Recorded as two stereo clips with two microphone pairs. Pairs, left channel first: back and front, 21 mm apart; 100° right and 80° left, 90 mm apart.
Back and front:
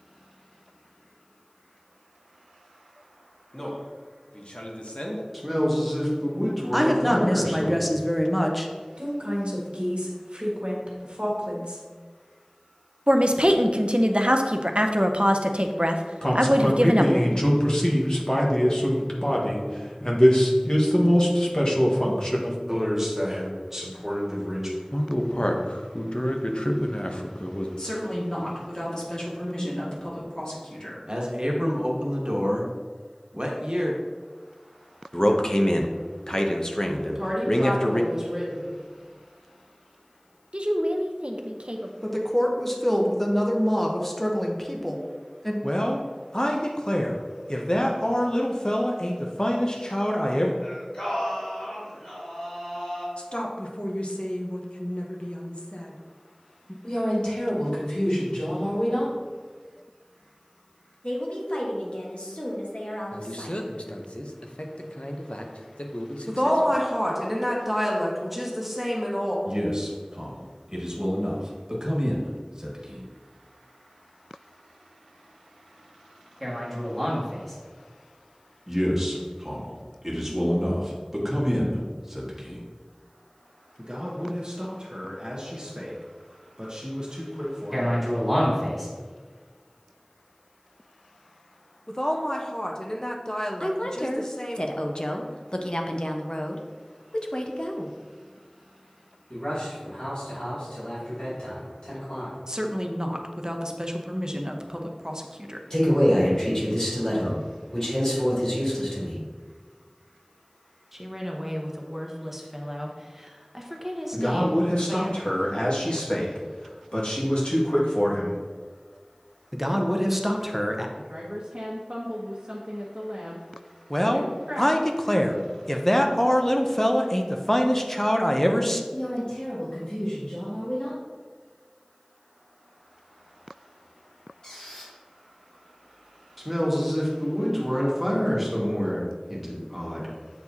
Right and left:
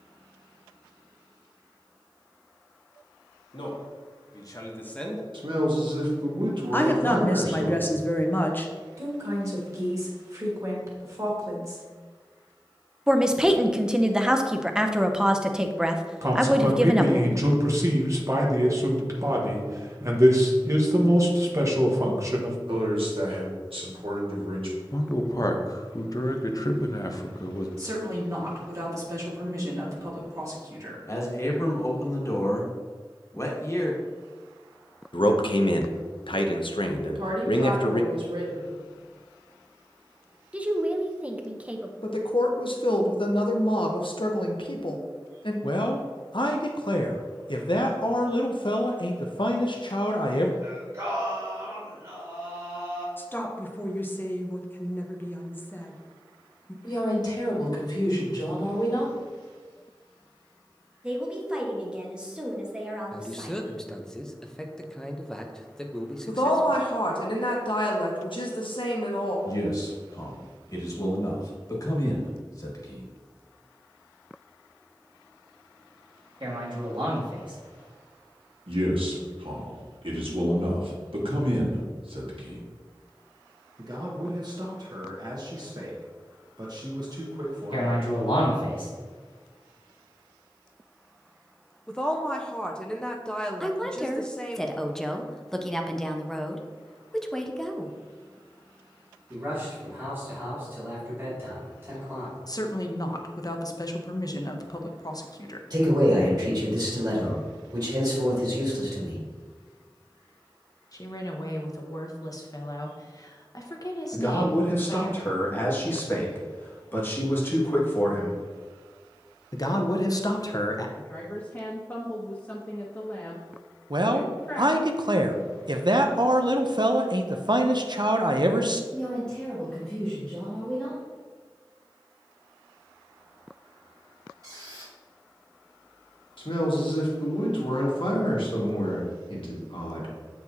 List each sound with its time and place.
3.5 s a man speaking: 120° right, 1.6 m; by 5.2 s 165° left, 0.9 m
5.3 s a man speaking: 95° left, 1.6 m
6.7 s a woman speaking: 95° right, 0.6 m
9.0 s a woman speaking: 25° left, 1.6 m
13.1 s a woman speaking: straight ahead, 0.5 m
16.2 s a man speaking: 130° left, 1.1 m
22.7 s a man speaking: 75° left, 1.7 m
24.9 s a man speaking: 150° right, 0.7 m
27.8 s a woman speaking: 130° left, 2.0 m
31.1 s a man speaking: 45° right, 1.1 m
35.1 s a man speaking: 125° right, 0.6 m
37.0 s a woman speaking: 65° left, 1.8 m
40.5 s a woman speaking: 5° left, 0.6 m
42.0 s a woman speaking: 105° right, 0.9 m
45.6 s a man speaking: 130° right, 0.5 m
50.6 s singing: 135° left, 2 m
53.2 s a woman speaking: 170° right, 0.9 m
56.8 s a woman speaking: 140° right, 2.5 m
61.0 s a woman speaking: 155° left, 1.3 m
63.1 s a man speaking: 175° left, 0.7 m
66.3 s a woman speaking: 85° right, 1.2 m
69.5 s a man speaking: 60° right, 1.4 m
76.4 s a man speaking: 105° left, 1.8 m
78.7 s a man speaking: 80° left, 1.6 m
83.8 s a man speaking: 40° left, 1.1 m
87.7 s a man speaking: 90° right, 2.5 m
91.9 s a woman speaking: 175° right, 0.6 m
93.6 s a woman speaking: 175° left, 0.6 m
99.3 s a man speaking: 145° left, 2.5 m
102.5 s a woman speaking: 60° right, 0.6 m
105.7 s a man speaking: 120° left, 2.5 m
110.9 s a woman speaking: 75° right, 0.9 m
114.1 s a man speaking: 165° right, 1.7 m
119.5 s a man speaking: 80° right, 0.7 m
121.0 s a woman speaking: 35° right, 0.8 m
123.9 s a man speaking: 105° left, 0.6 m
128.9 s a woman speaking: straight behind, 1.6 m
134.4 s a squeak: 125° left, 2.5 m
136.4 s a man speaking: 85° right, 1.6 m